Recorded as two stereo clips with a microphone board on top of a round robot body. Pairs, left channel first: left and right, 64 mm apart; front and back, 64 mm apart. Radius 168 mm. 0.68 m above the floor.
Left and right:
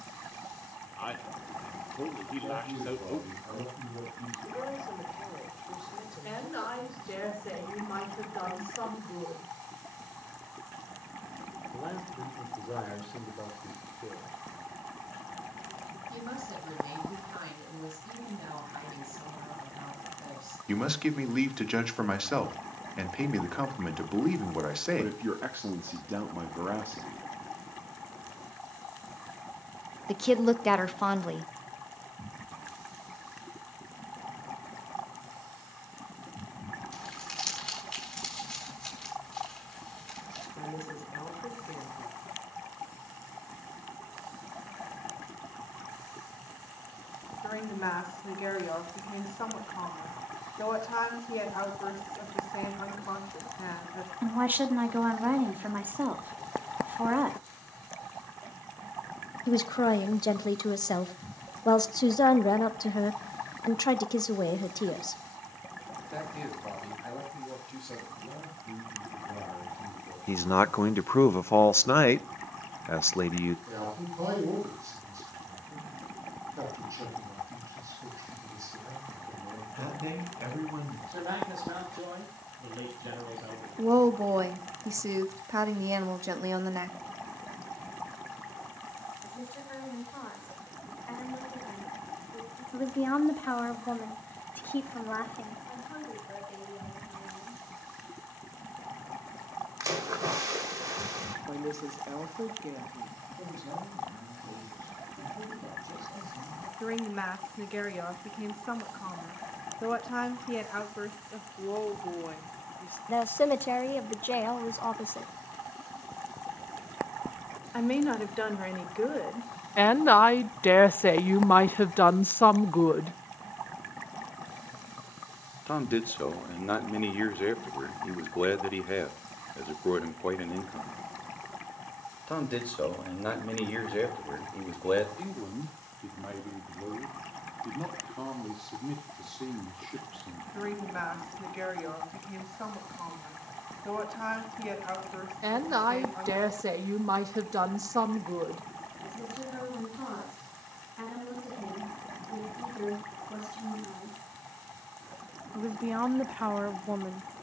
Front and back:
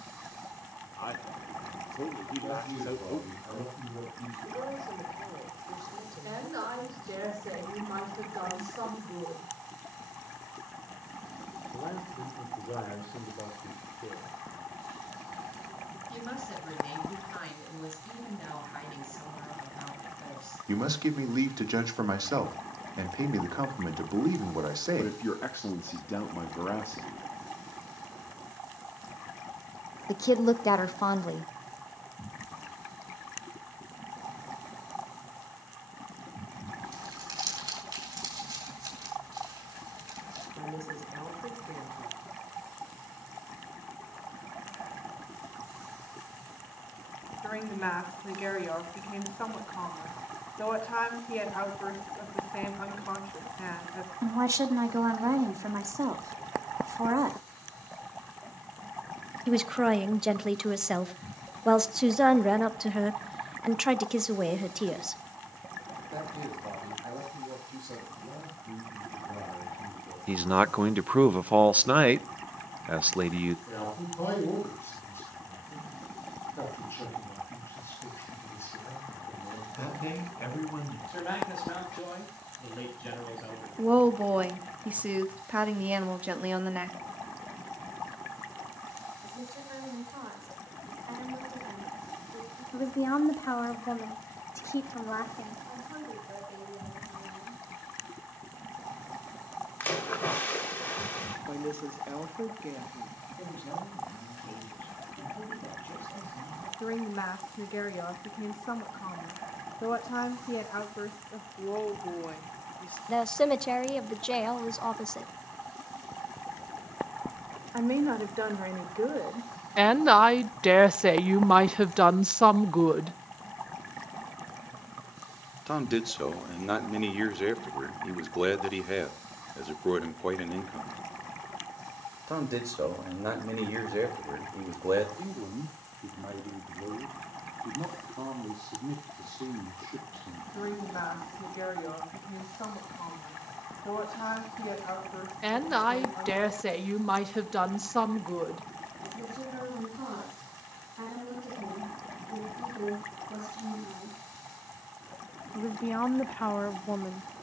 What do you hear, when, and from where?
1.0 s a man speaking: 25° left, 2 m
2.4 s a man speaking: 115° right, 7.5 m
4.4 s a woman speaking: 165° right, 3 m
6.2 s a woman speaking: 145° left, 7 m
11.7 s a man speaking: 10° left, 3 m
16.1 s a woman speaking: 75° right, 6.5 m
20.7 s a man speaking: 170° right, 1.6 m
25.0 s a man speaking: 40° right, 1.4 m
30.1 s a woman speaking: 5° left, 1.0 m
36.9 s crumpling: 170° left, 4.5 m
40.5 s a woman speaking: 140° left, 4.5 m
47.4 s a woman speaking: 65° left, 4 m
54.2 s a woman speaking: 150° right, 1.7 m
59.5 s a woman speaking: 100° left, 1.2 m
66.1 s a man speaking: 175° left, 5.5 m
68.2 s a man speaking: 135° right, 10 m
70.3 s a man speaking: 120° left, 0.5 m
73.7 s a man speaking: 50° right, 7.5 m
79.8 s a man speaking: 50° right, 5 m
81.1 s a man speaking: 70° right, 6 m
83.8 s a woman speaking: 115° right, 1.5 m
89.2 s a woman speaking: 150° left, 5 m
92.7 s a woman speaking: 35° left, 1.8 m
95.7 s a woman speaking: 165° left, 5 m
99.8 s a splash: 60° right, 3 m
101.5 s a woman speaking: 125° right, 1.3 m
103.4 s a man speaking: 60° right, 10 m
106.8 s a woman speaking: 15° left, 1.2 m
111.6 s a woman speaking: 50° left, 1.2 m
113.1 s a woman speaking: 70° left, 0.7 m
117.7 s a woman speaking: 165° left, 1.7 m
119.8 s a woman speaking: 115° left, 0.5 m
125.7 s a man speaking: 95° left, 1.2 m
132.3 s a man speaking: 155° left, 2.0 m
135.2 s a man speaking: 170° right, 1.9 m
140.5 s a woman speaking: straight ahead, 5.5 m
145.4 s a woman speaking: 95° right, 1.2 m
149.0 s a woman speaking: 160° right, 6.5 m
155.6 s a woman speaking: 40° right, 0.7 m